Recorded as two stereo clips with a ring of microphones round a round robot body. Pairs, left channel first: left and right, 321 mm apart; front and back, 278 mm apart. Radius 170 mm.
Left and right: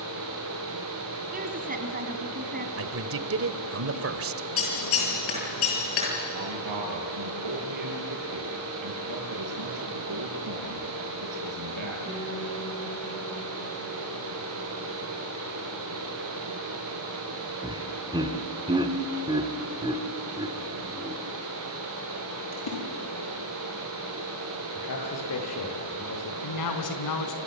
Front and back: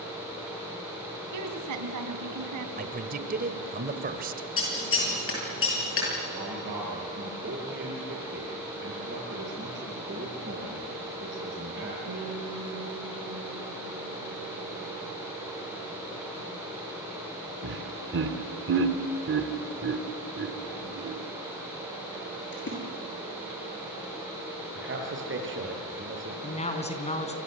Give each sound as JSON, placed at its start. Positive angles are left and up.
{"t": 1.3, "sound": "a woman speaking", "azimuth_deg": -155, "distance_m": 3.0}
{"t": 2.8, "sound": "a man speaking", "azimuth_deg": -125, "distance_m": 1.5}
{"t": 4.6, "sound": "scissors", "azimuth_deg": 40, "distance_m": 8.5}
{"t": 6.3, "sound": "a man speaking", "azimuth_deg": -120, "distance_m": 8.5}
{"t": 12.1, "sound": "a piano", "azimuth_deg": -150, "distance_m": 9.5}
{"t": 17.6, "sound": "laughter", "azimuth_deg": -160, "distance_m": 1.6}
{"t": 22.5, "sound": "a splash", "azimuth_deg": 45, "distance_m": 9.5}
{"t": 24.8, "sound": "a man speaking", "azimuth_deg": 135, "distance_m": 7.5}
{"t": 26.4, "sound": "a man speaking", "azimuth_deg": 65, "distance_m": 4.0}